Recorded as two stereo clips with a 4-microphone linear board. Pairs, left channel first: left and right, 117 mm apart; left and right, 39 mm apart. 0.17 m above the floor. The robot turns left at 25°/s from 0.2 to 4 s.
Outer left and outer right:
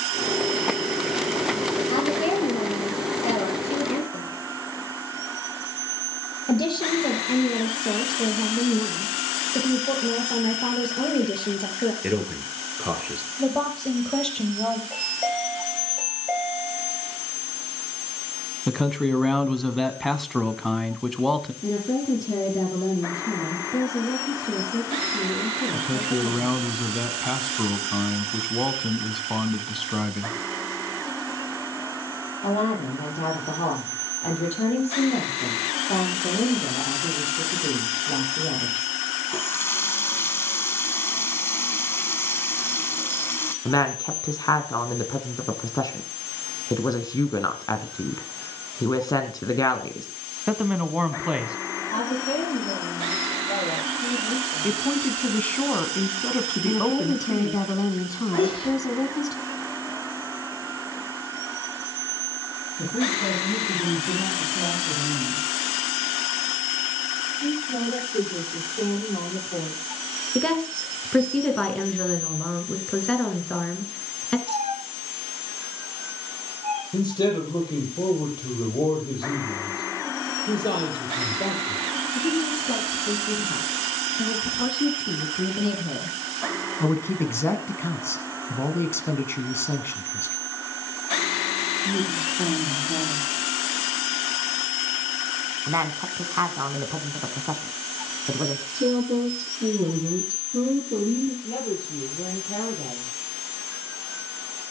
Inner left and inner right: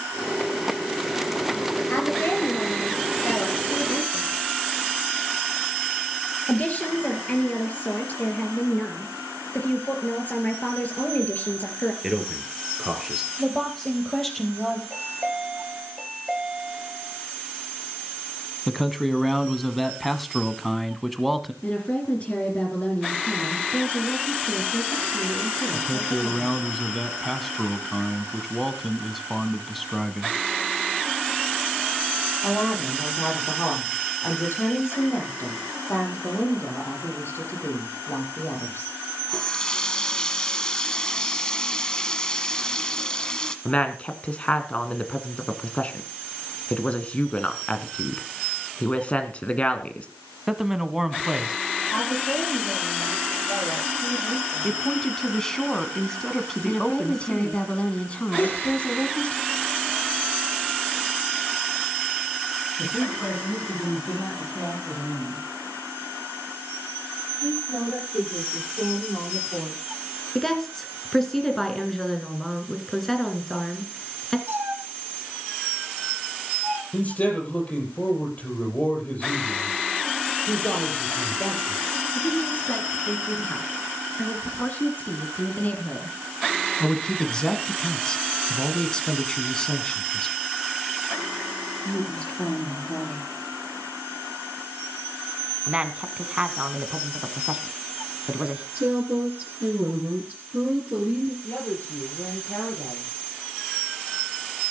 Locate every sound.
1.9 s a woman speaking: 125° left, 3 m; by 4.3 s 75° left, 3 m
6.5 s a woman speaking: 40° left (ahead or behind), 3.5 m
12.0 s a man speaking: 15° right (ahead or behind), 2.5 m
13.4 s a woman speaking: 5° left (ahead or behind), 3.5 m
14.9 s a chime: 10° right (ahead or behind), 4 m
18.7 s a man speaking: centre (ahead or behind), 1.0 m
21.6 s a woman speaking: 35° left (ahead or behind), 2.5 m
25.7 s a man speaking: centre (ahead or behind), 1.0 m
32.4 s a woman speaking: 75° left (ahead or behind), 5.5 m
39.3 s a running tap: 20° left (ahead or behind), 1.1 m
43.6 s a woman speaking: 35° left (ahead or behind), 1.6 m
50.5 s a man speaking: 10° right (ahead or behind), 1.1 m
51.9 s a woman speaking: 80° left, 7 m
54.6 s a woman speaking: 15° left (ahead or behind), 1.2 m
56.6 s a woman speaking: 30° left (ahead or behind), 1.8 m
58.4 s a sneeze: 50° left (ahead or behind), 4.5 m
62.8 s a man speaking: 50° left (ahead or behind), 8 m
67.4 s a woman speaking: 80° left, 10 m
70.3 s a woman speaking: 10° left (ahead or behind), 2.5 m
74.5 s a cat meowing: 60° right (ahead or behind), 4 m
76.9 s a man speaking: 40° left (ahead or behind), 5.5 m
82.2 s a woman speaking: 45° left (ahead or behind), 2.5 m
86.8 s a man speaking: 20° left (ahead or behind), 1.4 m
91.8 s a woman speaking: 25° left (ahead or behind), 3.5 m
95.7 s a woman speaking: 30° right (ahead or behind), 1.3 m
98.7 s a woman speaking: 50° right (ahead or behind), 3 m
101.4 s a woman speaking: 55° left (ahead or behind), 6 m